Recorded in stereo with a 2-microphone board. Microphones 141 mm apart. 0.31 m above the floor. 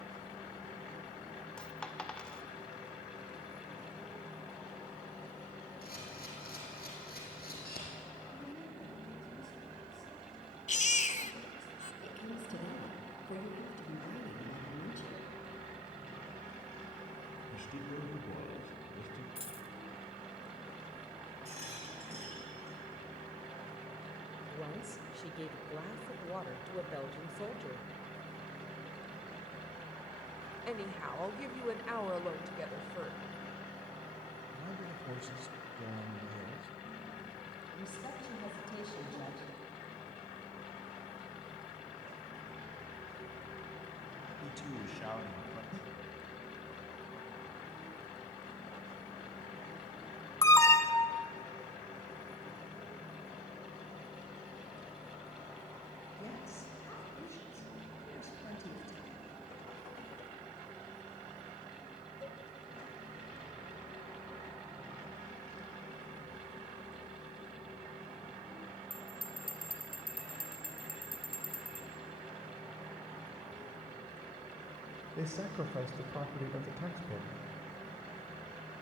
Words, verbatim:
Once, she gave a glass of water to a Belgian soldier. Anyhow, I'll give you an hour alone together first. Why do the horses go on the hills? Respect your hesitation, Judge. He too was shouting in front of me. They sacrificed the property of the taxpayer.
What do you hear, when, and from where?
1.6 s a dropped coin: 5° left (ahead or behind), 1.3 m
5.8 s a camera shutter: 85° left, 6 m
8.3 s a woman speaking: 5° left (ahead or behind), 6 m
10.7 s a baby crying: 50° left (ahead or behind), 0.8 m
12.0 s a woman speaking: 55° left (ahead or behind), 4 m
17.5 s a man speaking: 55° left (ahead or behind), 3.5 m
19.4 s a dropped coin: 40° right (ahead or behind), 0.8 m
21.4 s a rattle: 45° right (ahead or behind), 6.5 m
24.5 s a woman speaking: centre (ahead or behind), 1.3 m
30.7 s a woman speaking: 5° right (ahead or behind), 1.1 m
34.5 s a man speaking: 40° right (ahead or behind), 1.2 m
37.7 s a woman speaking: 30° left (ahead or behind), 2.5 m
44.4 s a man speaking: centre (ahead or behind), 2.5 m
45.7 s a snare drum: 55° right (ahead or behind), 1.3 m
50.4 s an alarm: 20° left (ahead or behind), 0.8 m
56.2 s a woman speaking: 20° left (ahead or behind), 5.5 m
62.2 s a cowbell: 15° left (ahead or behind), 0.9 m
68.9 s a bell: 80° right, 3 m
75.2 s a man speaking: 20° right (ahead or behind), 1.6 m